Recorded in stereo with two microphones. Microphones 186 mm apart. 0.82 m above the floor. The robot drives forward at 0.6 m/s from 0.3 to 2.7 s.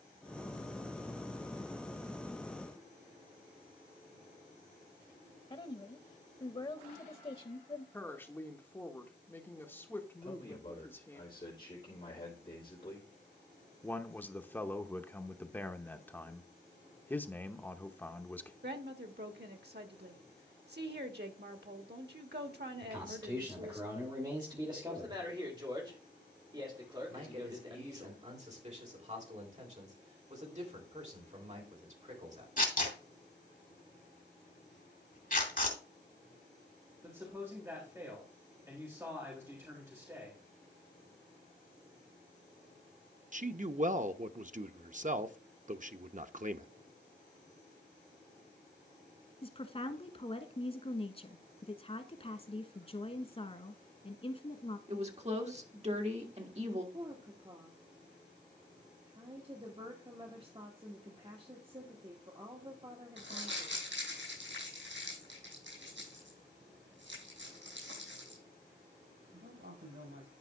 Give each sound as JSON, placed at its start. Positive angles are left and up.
{"t": 5.5, "sound": "a woman speaking", "side_deg": 30, "distance_m": 0.7}
{"t": 7.9, "sound": "a woman speaking", "side_deg": 10, "distance_m": 1.2}
{"t": 10.2, "sound": "a man speaking", "side_deg": 30, "distance_m": 2.5}
{"t": 13.8, "sound": "a man speaking", "side_deg": 10, "distance_m": 0.7}
{"t": 18.6, "sound": "a woman speaking", "side_deg": -65, "distance_m": 1.2}
{"t": 22.8, "sound": "a man speaking", "side_deg": -25, "distance_m": 2.5}
{"t": 24.9, "sound": "a man speaking", "side_deg": -25, "distance_m": 3.0}
{"t": 27.1, "sound": "a man speaking", "side_deg": -40, "distance_m": 3.5}
{"t": 32.6, "sound": "tearing paper", "side_deg": 50, "distance_m": 2.5}
{"t": 37.0, "sound": "a man speaking", "side_deg": -15, "distance_m": 3.5}
{"t": 43.3, "sound": "a man speaking", "side_deg": -45, "distance_m": 0.6}
{"t": 49.4, "sound": "a woman speaking", "side_deg": 30, "distance_m": 1.1}
{"t": 54.9, "sound": "a woman speaking", "side_deg": -35, "distance_m": 1.7}
{"t": 56.9, "sound": "a woman speaking", "side_deg": -30, "distance_m": 1.2}
{"t": 63.2, "sound": "crumpling", "side_deg": -85, "distance_m": 5.5}
{"t": 69.3, "sound": "a man speaking", "side_deg": -85, "distance_m": 4.5}